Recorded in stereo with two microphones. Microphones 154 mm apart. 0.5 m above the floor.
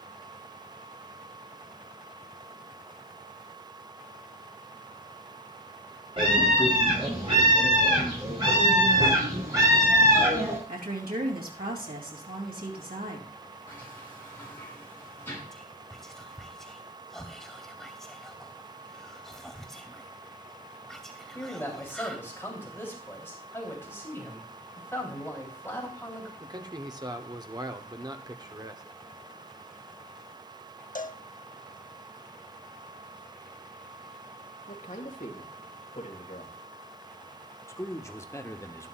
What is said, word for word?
After enduring this process as long as he desired, hearing that my son has come to this place, I went to see him. I found him lying flat upon the ground. The country he saw was wild, but not picturesque. What kind of feeling? Put in the girl. Scrooge was better than his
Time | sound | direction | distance
6.2 | a scream | 35° right (ahead or behind) | 9 m
10.7 | a woman speaking | 75° right (ahead or behind) | 3 m
13.7 | a sliding door | 15° left (ahead or behind) | 9 m
15.5 | whispering | centre (ahead or behind) | 1.0 m
21.4 | a man speaking | 15° left (ahead or behind) | 3.5 m
26.4 | a man speaking | 25° right (ahead or behind) | 1.0 m
30.9 | a cowbell | 60° left (ahead or behind) | 0.5 m
34.7 | a man speaking | 60° left (ahead or behind) | 2 m
37.7 | a man speaking | 20° left (ahead or behind) | 1.0 m